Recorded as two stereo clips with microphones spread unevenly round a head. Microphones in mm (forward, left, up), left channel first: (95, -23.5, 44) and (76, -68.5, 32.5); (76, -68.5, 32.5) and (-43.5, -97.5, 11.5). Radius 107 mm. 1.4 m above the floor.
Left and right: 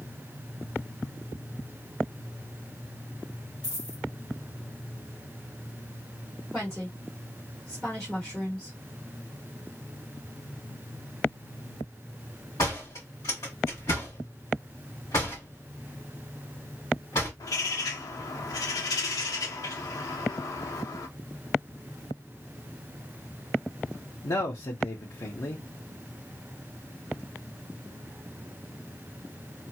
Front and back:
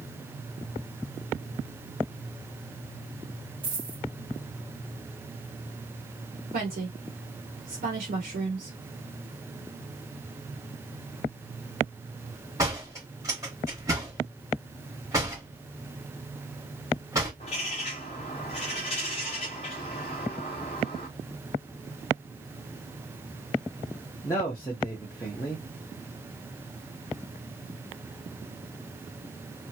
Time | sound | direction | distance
3.6 | a dropped coin | 150° left | 1.5 m
6.5 | a woman speaking | 175° left | 1.1 m
12.6 | a door slam | 115° left | 1.3 m
17.4 | a bird | 75° left | 0.5 m
24.2 | a man speaking | 95° left | 0.6 m